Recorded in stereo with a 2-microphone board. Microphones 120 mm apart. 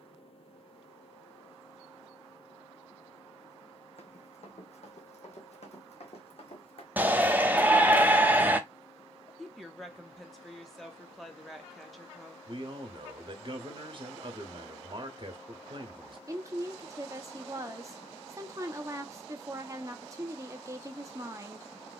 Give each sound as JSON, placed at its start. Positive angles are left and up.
{"t": 4.0, "sound": "running footsteps", "side_deg": 60, "distance_m": 1.5}
{"t": 7.0, "sound": "a shout", "side_deg": -15, "distance_m": 0.7}
{"t": 9.4, "sound": "a woman speaking", "side_deg": 0, "distance_m": 0.7}
{"t": 12.5, "sound": "a man speaking", "side_deg": -40, "distance_m": 0.8}
{"t": 16.3, "sound": "a woman speaking", "side_deg": -25, "distance_m": 0.6}